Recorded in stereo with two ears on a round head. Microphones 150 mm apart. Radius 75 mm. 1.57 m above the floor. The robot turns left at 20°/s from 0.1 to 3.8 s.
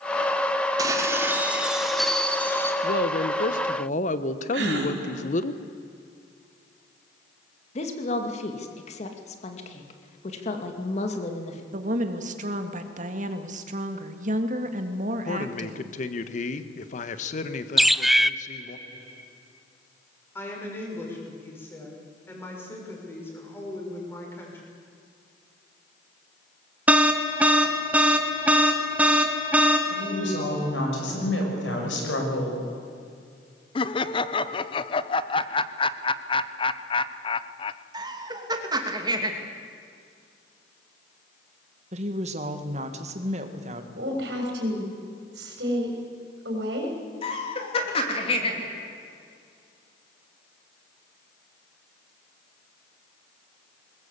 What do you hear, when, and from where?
0.8 s dishes clattering: 155° right, 2 m; by 2.7 s 165° left, 2 m
2.8 s a woman speaking: 65° left (ahead or behind), 1.0 m; by 5.5 s 45° left (ahead or behind), 1.0 m
4.5 s a gasp: 75° right (ahead or behind), 4 m
7.8 s a woman speaking: 40° left (ahead or behind), 2.5 m
11.7 s a woman speaking: 45° right (ahead or behind), 1.9 m
15.2 s a man speaking: 45° left (ahead or behind), 1.3 m
17.8 s a bird: centre (ahead or behind), 0.5 m
20.4 s a woman speaking: 15° left (ahead or behind), 6 m
26.9 s an alarm: 10° right (ahead or behind), 2.0 m
29.9 s a woman speaking: 80° left, 6 m
33.8 s laughter: 30° left (ahead or behind), 0.8 m
37.9 s laughter: 25° right (ahead or behind), 2.5 m
41.9 s a woman speaking: 40° right (ahead or behind), 2.0 m
43.9 s a woman speaking: 70° right (ahead or behind), 6.5 m
47.2 s laughter: 35° left (ahead or behind), 3.5 m